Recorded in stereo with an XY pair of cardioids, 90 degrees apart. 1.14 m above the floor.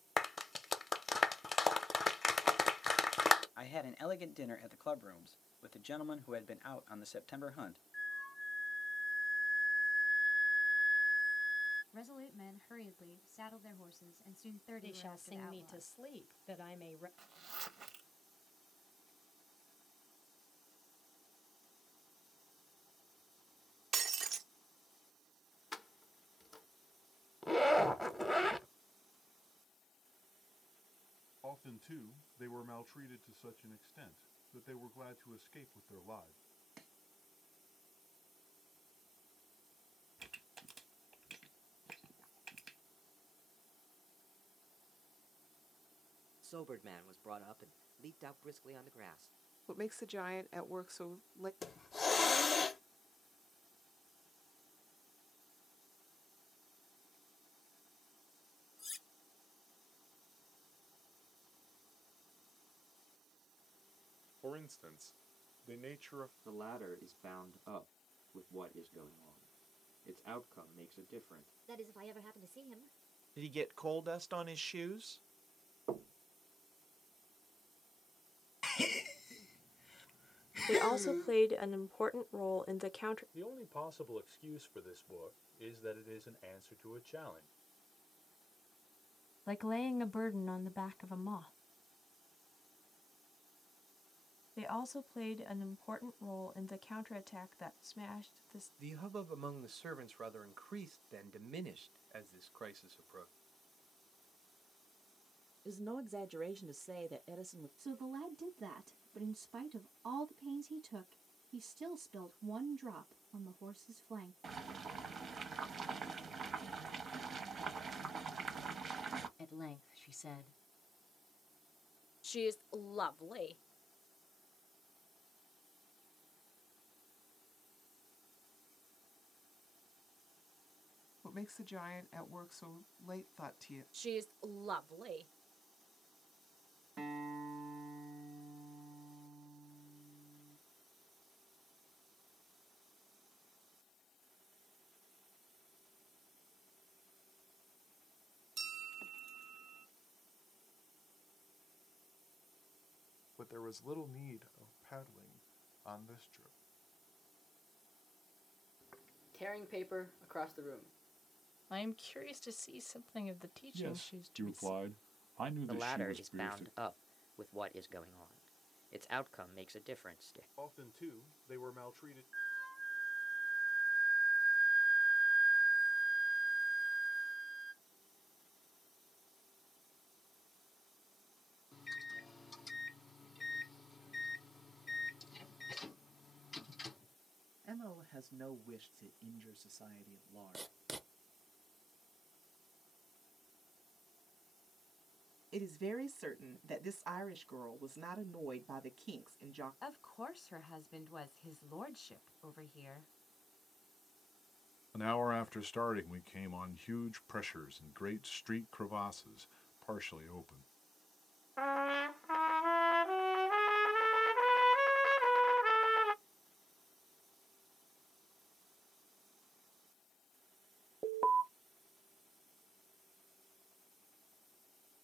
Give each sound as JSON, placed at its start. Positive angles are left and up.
{"t": 0.2, "sound": "a clap", "azimuth_deg": 30, "distance_m": 0.7}
{"t": 3.6, "sound": "a man speaking", "azimuth_deg": 55, "distance_m": 0.6}
{"t": 7.9, "sound": "a flute", "azimuth_deg": 5, "distance_m": 0.7}
{"t": 11.9, "sound": "a woman speaking", "azimuth_deg": 30, "distance_m": 0.8}
{"t": 14.8, "sound": "a woman speaking", "azimuth_deg": 30, "distance_m": 0.8}
{"t": 17.2, "sound": "a zipper", "azimuth_deg": -55, "distance_m": 0.8}
{"t": 23.9, "sound": "breaking glass", "azimuth_deg": -65, "distance_m": 0.6}
{"t": 25.7, "sound": "keys jangling", "azimuth_deg": 25, "distance_m": 0.6}
{"t": 27.4, "sound": "a zipper", "azimuth_deg": 5, "distance_m": 0.7}
{"t": 31.4, "sound": "a man speaking", "azimuth_deg": 15, "distance_m": 0.8}
{"t": 36.8, "sound": "chopping", "azimuth_deg": -70, "distance_m": 1.1}
{"t": 40.2, "sound": "a pop", "azimuth_deg": -40, "distance_m": 0.8}
{"t": 46.4, "sound": "a man speaking", "azimuth_deg": -55, "distance_m": 0.5}
{"t": 49.7, "sound": "a woman speaking", "azimuth_deg": 0, "distance_m": 0.5}
{"t": 51.6, "sound": "a hiss", "azimuth_deg": 40, "distance_m": 0.6}
{"t": 58.8, "sound": "cutlery clinking", "azimuth_deg": 30, "distance_m": 0.8}
{"t": 64.4, "sound": "a man speaking", "azimuth_deg": -30, "distance_m": 0.6}
{"t": 66.5, "sound": "a man speaking", "azimuth_deg": -65, "distance_m": 1.0}
{"t": 71.7, "sound": "a woman speaking", "azimuth_deg": -50, "distance_m": 0.6}
{"t": 73.4, "sound": "a man speaking", "azimuth_deg": -35, "distance_m": 0.6}
{"t": 75.9, "sound": "knocking", "azimuth_deg": -70, "distance_m": 0.6}
{"t": 78.6, "sound": "a gasp", "azimuth_deg": 25, "distance_m": 0.9}
{"t": 80.7, "sound": "a woman speaking", "azimuth_deg": 25, "distance_m": 0.6}
{"t": 83.3, "sound": "a man speaking", "azimuth_deg": 15, "distance_m": 0.7}
{"t": 89.5, "sound": "a woman speaking", "azimuth_deg": 25, "distance_m": 0.9}
{"t": 94.6, "sound": "a woman speaking", "azimuth_deg": 25, "distance_m": 0.9}
{"t": 98.8, "sound": "a man speaking", "azimuth_deg": -55, "distance_m": 0.7}
{"t": 105.7, "sound": "a woman speaking", "azimuth_deg": -25, "distance_m": 0.5}
{"t": 107.8, "sound": "a woman speaking", "azimuth_deg": -65, "distance_m": 1.0}
{"t": 114.4, "sound": "boiling", "azimuth_deg": -50, "distance_m": 0.8}
{"t": 119.4, "sound": "a woman speaking", "azimuth_deg": 40, "distance_m": 0.6}
{"t": 122.2, "sound": "a woman speaking", "azimuth_deg": 50, "distance_m": 0.5}
{"t": 131.2, "sound": "a woman speaking", "azimuth_deg": 25, "distance_m": 0.9}
{"t": 133.9, "sound": "a woman speaking", "azimuth_deg": -65, "distance_m": 0.7}
{"t": 137.0, "sound": "a guitar", "azimuth_deg": -60, "distance_m": 0.9}
{"t": 148.6, "sound": "a bell", "azimuth_deg": -65, "distance_m": 1.0}
{"t": 153.4, "sound": "a man speaking", "azimuth_deg": 40, "distance_m": 0.7}
{"t": 158.8, "sound": "tearing paper", "azimuth_deg": 5, "distance_m": 0.6}
{"t": 161.7, "sound": "a woman speaking", "azimuth_deg": 20, "distance_m": 0.8}
{"t": 163.7, "sound": "a man speaking", "azimuth_deg": -55, "distance_m": 0.8}
{"t": 165.7, "sound": "a man speaking", "azimuth_deg": -10, "distance_m": 0.5}
{"t": 170.6, "sound": "a man speaking", "azimuth_deg": 20, "distance_m": 0.6}
{"t": 172.3, "sound": "a flute", "azimuth_deg": -10, "distance_m": 0.7}
{"t": 181.7, "sound": "a microwave", "azimuth_deg": 25, "distance_m": 0.5}
{"t": 187.6, "sound": "a man speaking", "azimuth_deg": -70, "distance_m": 1.0}
{"t": 190.5, "sound": "writing", "azimuth_deg": -20, "distance_m": 0.5}
{"t": 195.5, "sound": "a woman speaking", "azimuth_deg": -65, "distance_m": 1.0}
{"t": 199.8, "sound": "a woman speaking", "azimuth_deg": 30, "distance_m": 0.8}
{"t": 204.9, "sound": "a man speaking", "azimuth_deg": 30, "distance_m": 0.8}
{"t": 211.6, "sound": "a trumpet", "azimuth_deg": 5, "distance_m": 0.5}
{"t": 221.0, "sound": "an alarm", "azimuth_deg": -25, "distance_m": 0.7}